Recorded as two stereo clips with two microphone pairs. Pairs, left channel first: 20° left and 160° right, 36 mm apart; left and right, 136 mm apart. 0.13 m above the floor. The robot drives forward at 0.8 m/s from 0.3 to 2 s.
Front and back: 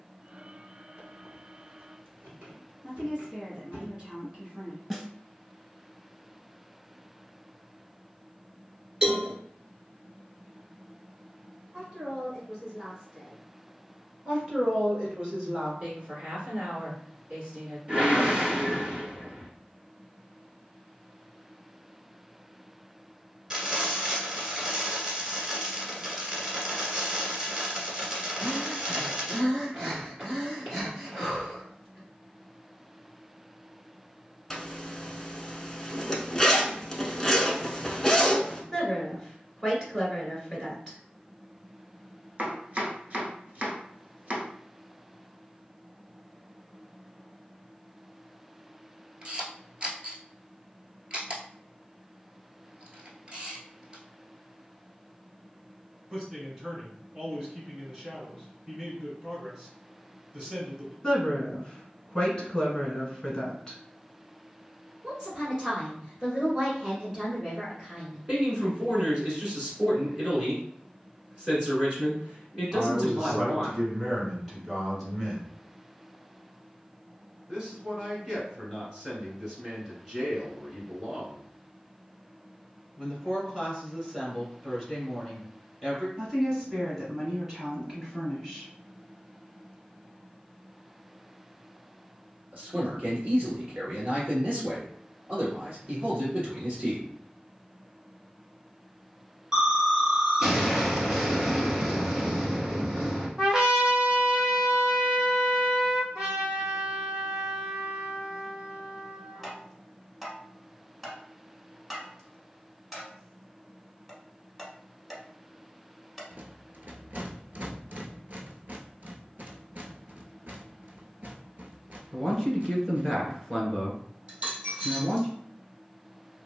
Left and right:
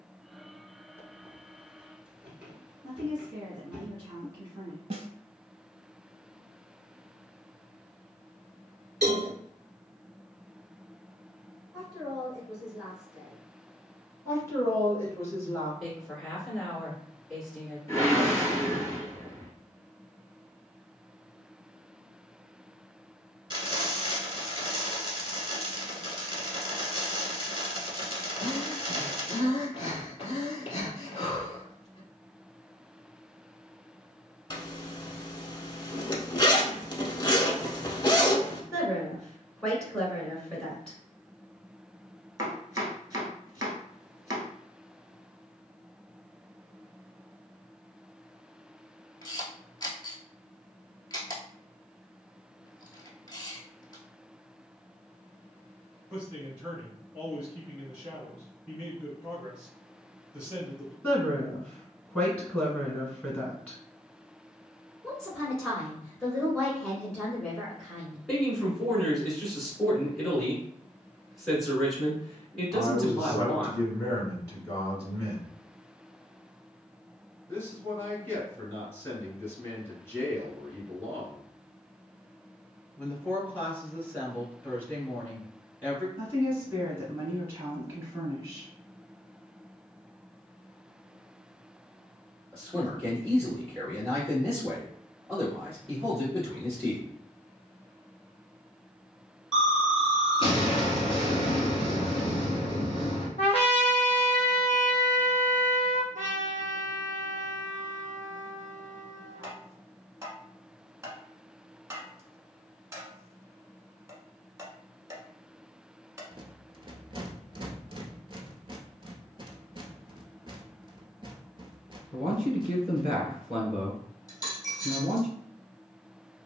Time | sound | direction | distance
1.0 | a squeak | 135° right | 0.7 m
2.8 | a woman speaking | 125° right | 1.8 m
4.9 | a snare drum | 75° right | 0.5 m
9.0 | a cowbell | 145° left | 1.7 m
11.7 | a woman speaking | 165° right | 1.9 m
14.2 | a woman speaking | 150° left | 1.6 m
15.8 | a woman speaking | 175° right | 1.6 m
17.9 | a whoosh | 155° left | 1.0 m
23.5 | frying | 110° right | 1.4 m
28.4 | breathing | 135° left | 1.9 m
34.5 | a zipper | 95° left | 0.5 m
38.7 | a woman speaking | 165° left | 1.3 m
42.4 | chopping | 145° right | 0.9 m
49.2 | a camera shutter | 145° left | 0.8 m
56.1 | a man speaking | 160° right | 1.9 m
61.0 | a woman speaking | 40° left | 1.1 m
65.0 | a woman speaking | 170° left | 1.1 m
68.3 | a man speaking | straight behind | 1.5 m
72.7 | a man speaking | 135° left | 1.8 m
77.5 | a man speaking | 145° left | 1.6 m
83.0 | a woman speaking | 145° left | 1.8 m
86.2 | a woman speaking | 135° right | 1.7 m
92.5 | a man speaking | straight behind | 2.0 m
99.5 | an explosion | 135° left | 1.6 m
103.4 | a trumpet | 130° left | 0.8 m
106.2 | a trumpet | 100° right | 0.9 m
109.4 | tapping | 75° right | 0.8 m
116.3 | a rattle | 135° right | 0.6 m
122.1 | a man speaking | 115° left | 1.5 m
124.3 | a dropped coin | 150° left | 1.8 m